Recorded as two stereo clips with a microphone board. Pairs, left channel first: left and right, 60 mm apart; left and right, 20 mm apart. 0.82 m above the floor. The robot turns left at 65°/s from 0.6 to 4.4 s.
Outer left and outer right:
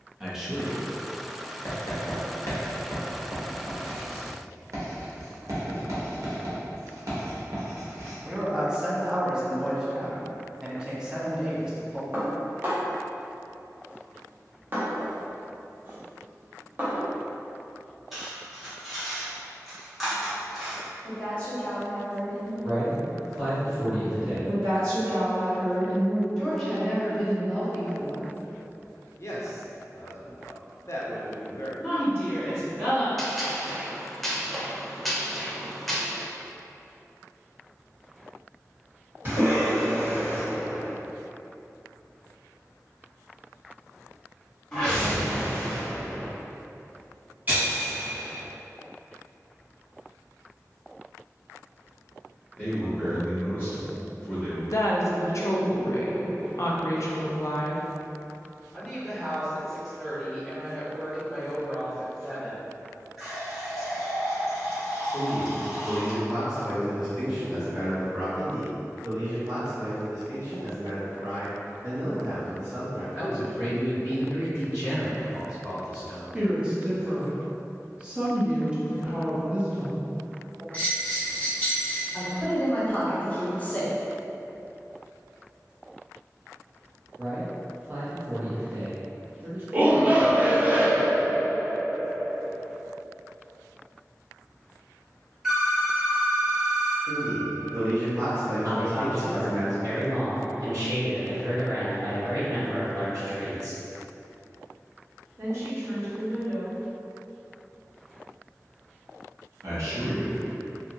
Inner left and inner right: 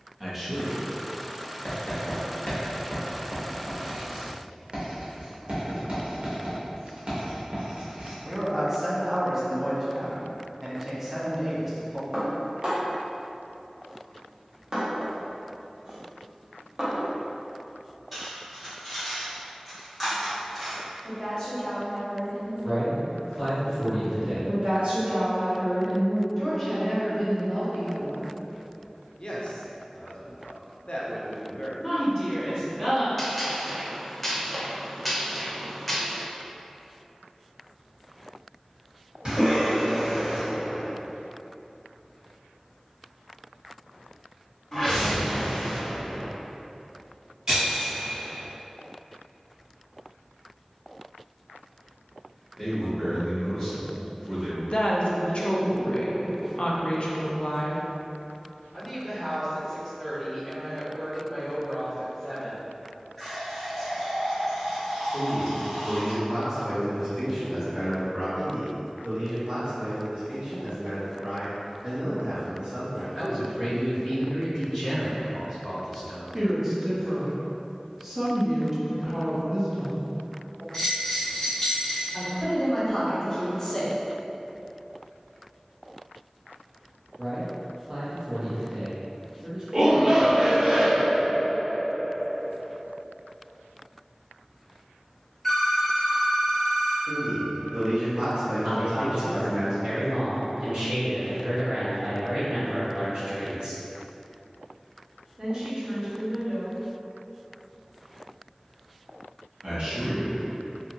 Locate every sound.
0.2 s a man speaking: 5° right (ahead or behind), 0.6 m; by 0.8 s 5° left (ahead or behind), 0.6 m
1.6 s writing: 65° left (ahead or behind), 0.9 m; by 8.2 s 65° right (ahead or behind), 0.9 m
8.2 s a man speaking: 15° right (ahead or behind), 0.6 m
12.1 s dishes clattering: 35° right (ahead or behind), 0.7 m
18.1 s cutlery clinking: 5° right (ahead or behind), 1.1 m
21.0 s a woman speaking: 20° left (ahead or behind), 1.5 m
22.6 s a man speaking: 5° right (ahead or behind), 1.9 m
24.5 s a woman speaking: 65° right (ahead or behind), 1.1 m
26.4 s a woman speaking: centre (ahead or behind), 0.7 m
29.2 s a man speaking: 50° left (ahead or behind), 0.5 m
31.8 s a woman speaking: 10° right (ahead or behind), 1.6 m
33.2 s a gunshot: 5° left (ahead or behind), 0.5 m
39.2 s a cough: 35° right (ahead or behind), 1.6 m
44.7 s a whoosh: 5° left (ahead or behind), 1.8 m
47.5 s breaking glass: 30° right (ahead or behind), 1.6 m
52.6 s a man speaking: 20° left (ahead or behind), 1.3 m
54.7 s a woman speaking: 55° left (ahead or behind), 0.5 m
58.7 s a woman speaking: centre (ahead or behind), 1.6 m
63.2 s a running tap: 5° right (ahead or behind), 1.6 m
65.1 s a man speaking: 10° right (ahead or behind), 1.7 m
68.4 s a man speaking: 50° right (ahead or behind), 1.0 m
73.1 s a man speaking: 20° right (ahead or behind), 1.5 m
76.3 s a woman speaking: 20° right (ahead or behind), 0.8 m
80.7 s a bell: 25° left (ahead or behind), 1.4 m
82.1 s a man speaking: 25° left (ahead or behind), 0.7 m
87.2 s a man speaking: 40° right (ahead or behind), 0.6 m
89.7 s a shout: 30° right (ahead or behind), 0.6 m
95.4 s a phone ringing: 10° right (ahead or behind), 1.7 m
97.1 s a man speaking: 60° right (ahead or behind), 0.9 m
98.6 s a man speaking: 55° right (ahead or behind), 1.6 m
105.4 s a woman speaking: 50° right (ahead or behind), 0.9 m
109.6 s a man speaking: 60° right (ahead or behind), 0.9 m